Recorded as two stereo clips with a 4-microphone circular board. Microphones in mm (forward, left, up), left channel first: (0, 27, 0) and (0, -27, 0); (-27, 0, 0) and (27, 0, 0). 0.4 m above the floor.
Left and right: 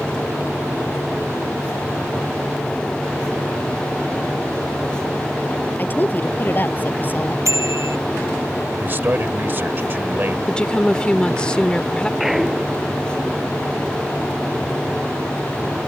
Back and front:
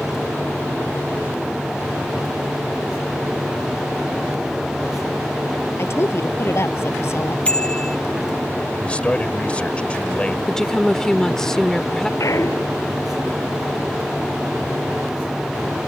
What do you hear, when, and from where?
5.8 s a woman speaking: 145° left
7.5 s a bicycle bell: 115° right
8.8 s a man speaking: 125° right
10.5 s a woman speaking: 120° left
12.2 s a clunk: 175° right